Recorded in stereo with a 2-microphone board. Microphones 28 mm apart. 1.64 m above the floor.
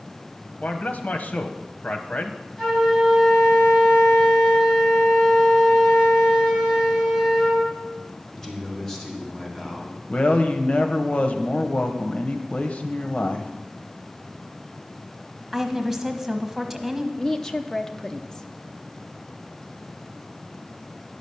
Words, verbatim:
One plus maar zo, right friend. Did you know this to my pal? Well, you never was more welcome any place in your life. I have never said so before to any. Miniature bread puddings.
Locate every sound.
0.6 s a man speaking: 55° left (ahead or behind), 1.0 m
2.6 s a flute: 5° right (ahead or behind), 3 m
8.3 s a man speaking: 5° left (ahead or behind), 1.8 m
10.1 s a man speaking: 45° left (ahead or behind), 1.1 m
15.5 s a woman speaking: 5° right (ahead or behind), 1.1 m
17.2 s a woman speaking: 15° left (ahead or behind), 0.7 m